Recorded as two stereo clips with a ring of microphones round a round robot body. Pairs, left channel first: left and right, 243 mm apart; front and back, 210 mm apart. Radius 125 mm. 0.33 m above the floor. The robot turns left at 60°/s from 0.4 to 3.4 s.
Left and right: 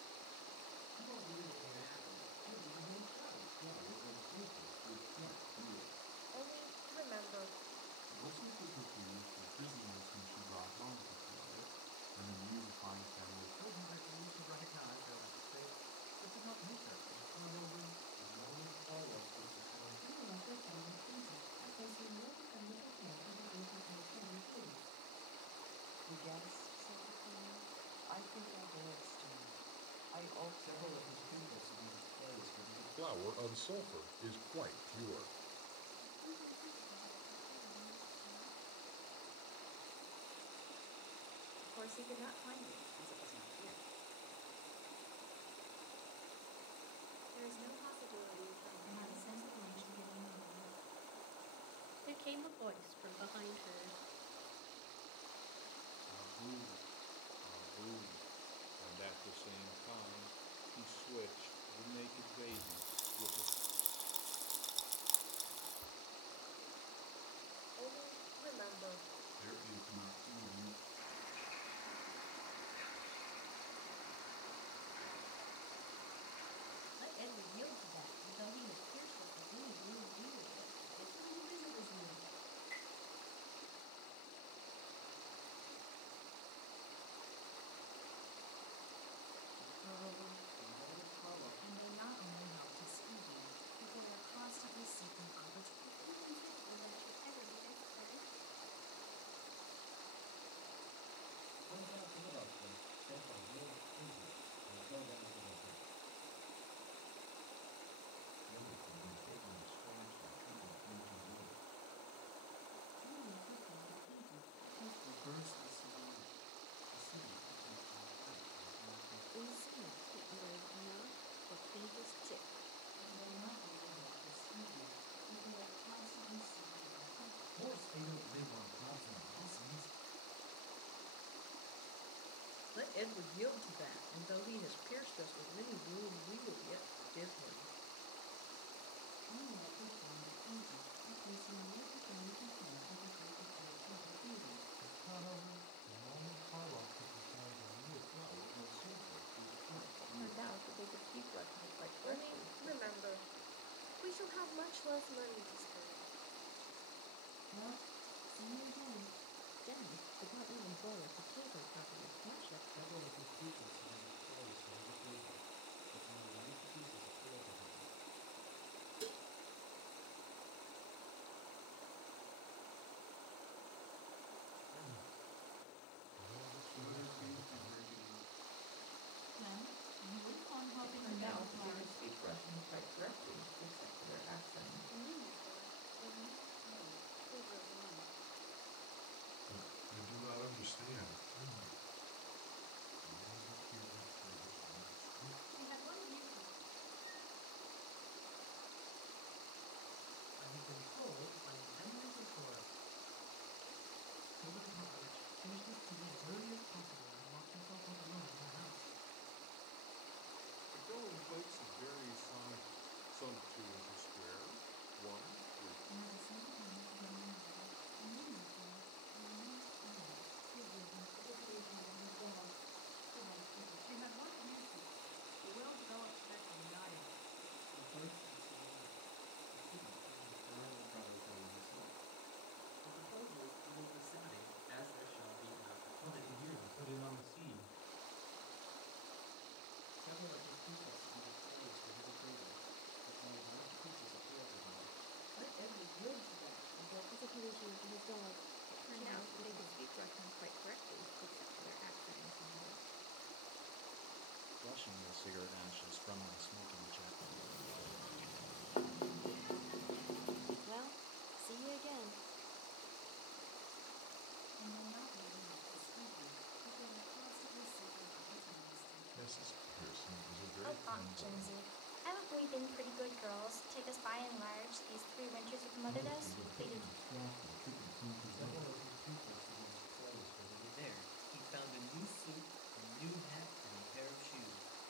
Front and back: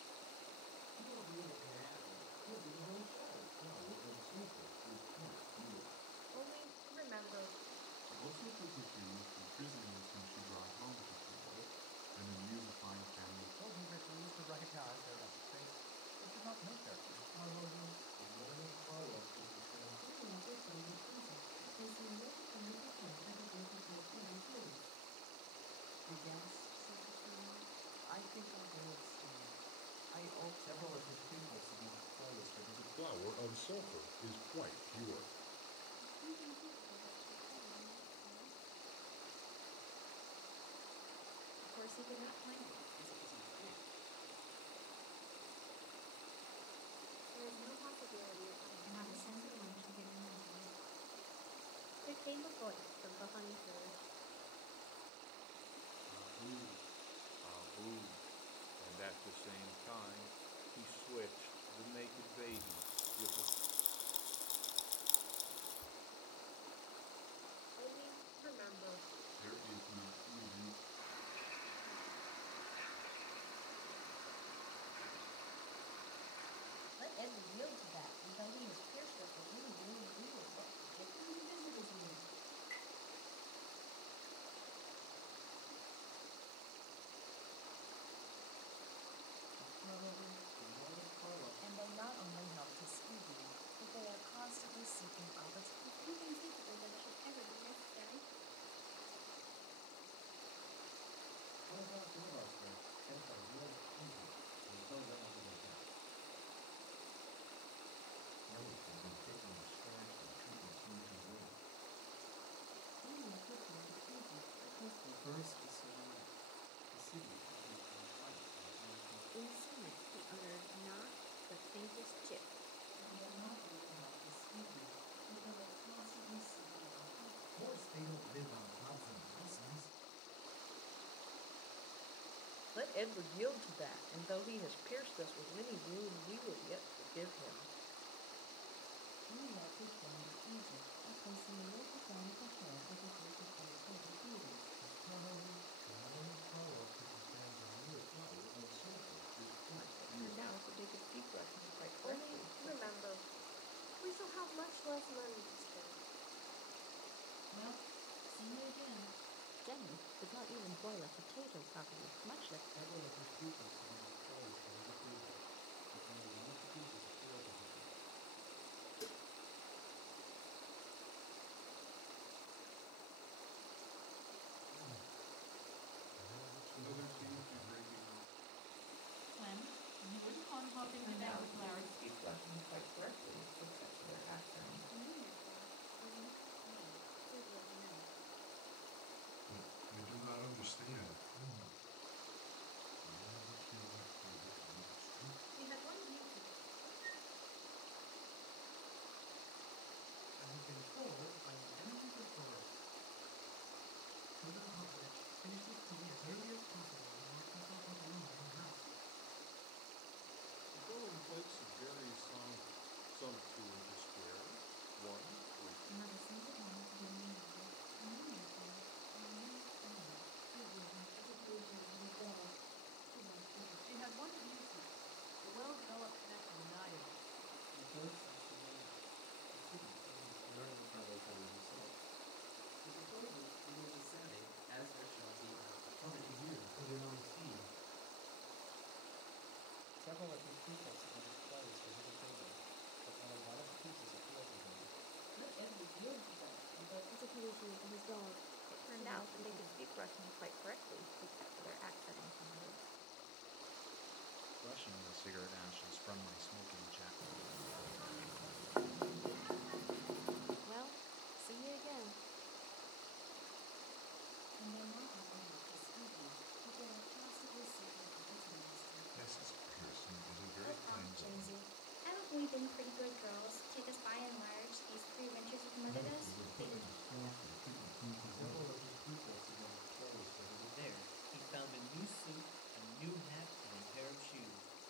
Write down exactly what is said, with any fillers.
Only remember. I also took her to the prisoners whom she brought home to Charlotte, and the news of fine family told me that you used to recognize their face, but did not make that face. I know you. Only Charlotte was the same. I remember telling the prison that she never come to the camp and the reputation of the The guest, said the queen, I think I'll go upstairs. I ought several of his fingers to be disclosed for the flower of sulfur is quite pure. Of course, he could not find it because it was not good. There is no possibility of finding not a sense of lunch to get in the room. There came a voice from behind her. Boom, ah, boom. And at the same time, he switched the naked baby with a... Only remember. There is no food. Let Edward yield to that, and though he was pierced with the wound, really weird, but get to the visitor's room. And they not only help to speed you, but they are constantly seeking opportunities. You can visit them when it should ever be necessary. What about the others? So far, real easy. There's no benefit of that. Never can be taken as strange by people who do work. Who is looking at people? Just reverse the scenario. The city is on light. Indeed, he uttered not the faintest chip. And they not really want to see you, but they are constantly seeking your help. Of course they don't live on clubs and lessons. Let Edward yield to that, and though he has pierced us with many wounds, we will yet forgive him. We have this one of Egypt, a place in the local county for care for the great depression of beauty. As probably the only Carlos who can stand on you as well in silver. It turned out that they could keep brushing it quite correctly. Only remember, we shall have much less money to spend. Well, see you again. Jenny could not even boil a potato properly, much less cover with her speakers to be closed from the table. But when you want to do this, it's horrible. When you wouldn't call helping them out, Larry speaks Russian quite correctly, except for their accent. But you do not understand. We have one meeting. I have been told by the enemies of God. Take it to March. Finish this tea as early as possible and lock yourself up alone in your house. The girl invites the various scientists, some two into square, one, three. You have a single moment to get in the water, and one of them, and one family, trivial and education on the wall. We have one amusement, a well-developed connection uniting us. The first is the law. The city is Carolyn Carlos and himself. The proposal will be decided as there shall be an opportunity here to put it on the scene. Several of his people see displays for his approval, but all violent pieces appeal to him. Let Edward yield to that, and their visitation of his dog. It turned out that they could speak Russian quite correctly, except for their accent in some words. Brushing the cigarette ashes from my smoking jacket. Well, see you again. And they're not really enough to speak you, but they are constantly seeking opportunities to... Missus Pearson is a very kind Lindsay. Haven't we been pretty good girls, take us by and large, these three winters with Mother does? There, he found a new suit, a new hat, and a pair of shoes.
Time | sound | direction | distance
1.0 | a man speaking | 170° right | 6 m
3.6 | a man speaking | 35° left | 7.5 m
6.3 | a woman speaking | 160° right | 1.8 m
8.1 | a man speaking | 160° right | 2 m
13.6 | a man speaking | 105° left | 2 m
17.1 | a man speaking | 55° left | 6.5 m
20.0 | a woman speaking | 45° left | 6 m
26.1 | a woman speaking | 155° right | 1.7 m
30.6 | a man speaking | 80° left | 3 m
33.0 | a man speaking | 30° right | 1.0 m
36.0 | a woman speaking | 115° left | 2.5 m
41.6 | a woman speaking | 15° left | 1.2 m
47.3 | a woman speaking | 100° right | 1.3 m
48.8 | a woman speaking | 90° left | 4.5 m
52.1 | a woman speaking | 70° right | 1.2 m
56.1 | a man speaking | 25° left | 3 m
57.4 | a man speaking | 70° left | 1.0 m
62.5 | a pop | straight ahead | 0.6 m
67.8 | a woman speaking | 20° left | 1.7 m
69.4 | a man speaking | 35° left | 2.5 m
71.0 | a bird | 70° left | 5 m
77.0 | a woman speaking | 75° left | 2 m
81.2 | a woman speaking | 45° left | 7 m
82.7 | tapping | 45° left | 7.5 m
89.6 | a man speaking | 65° left | 3.5 m
91.6 | a woman speaking | 105° left | 2 m
95.8 | a woman speaking | 135° left | 2 m
101.7 | a man speaking | 60° left | 6.5 m
108.5 | a man speaking | 80° left | 5.5 m
113.0 | a woman speaking | 70° left | 4.5 m
115.0 | a man speaking | 75° left | 2.5 m
119.3 | a woman speaking | 80° left | 1.0 m
123.0 | a woman speaking | 55° left | 5 m
127.2 | a man speaking | 40° left | 5 m
132.8 | a woman speaking | 80° left | 1.2 m
139.3 | a woman speaking | 65° left | 1.9 m
144.8 | a man speaking | 15° left | 2.0 m
148.1 | a man speaking | 35° left | 5 m
150.0 | a woman speaking | 30° left | 1.1 m
152.0 | a woman speaking | 70° right | 1.0 m
157.5 | a woman speaking | 15° left | 2.5 m
159.6 | a woman speaking | 90° left | 1.0 m
162.7 | a man speaking | 50° left | 3.5 m
169.0 | dishes clattering | 50° right | 0.8 m
174.7 | a man speaking | 45° right | 0.9 m
176.7 | a man speaking | 145° left | 3.5 m
179.4 | a woman speaking | 85° left | 3 m
180.8 | a woman speaking | 60° left | 8 m
184.9 | a woman speaking | 15° left | 1.1 m
189.5 | a man speaking | 40° left | 3 m
191.3 | a man speaking | 125° left | 3 m
195.5 | a woman speaking | 75° left | 5.5 m
197.0 | a flute | 155° left | 2.5 m
200.4 | a man speaking | 45° left | 3.5 m
204.4 | a man speaking | 155° left | 3.5 m
210.7 | a man speaking | 30° left | 1.2 m
215.9 | a woman speaking | 75° left | 4.5 m
218.0 | a woman speaking | 95° left | 3.5 m
221.2 | a woman speaking | 50° left | 9.5 m
223.8 | a woman speaking | 100° left | 3 m
227.7 | a man speaking | 80° left | 3 m
230.5 | a man speaking | 40° left | 6 m
232.8 | a man speaking | 50° left | 4 m
236.0 | a man speaking | 60° left | 8.5 m
240.0 | a man speaking | 110° left | 2.5 m
245.4 | a woman speaking | 70° left | 5.5 m
247.1 | a woman speaking | 55° left | 0.9 m
248.7 | a woman speaking | 80° left | 0.9 m
254.6 | a man speaking | 100° right | 0.8 m
257.2 | knocking | 110° left | 1.0 m
260.7 | a woman speaking | 120° right | 0.8 m
264.6 | a woman speaking | 65° left | 6 m
269.1 | a man speaking | 20° left | 1.7 m
270.6 | a woman speaking | straight ahead | 1.5 m
275.9 | a man speaking | 30° left | 4.5 m
278.3 | a man speaking | 55° left | 10 m
280.8 | a man speaking | 45° left | 1.3 m